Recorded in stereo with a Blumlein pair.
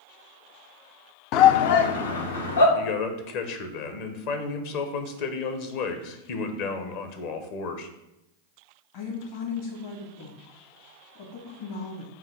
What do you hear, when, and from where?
1.3 s a shout: 40° left, 0.5 m; by 2.6 s 70° left, 1.4 m
2.8 s a man speaking: 45° left, 1.1 m
8.9 s a woman speaking: 50° left, 1.8 m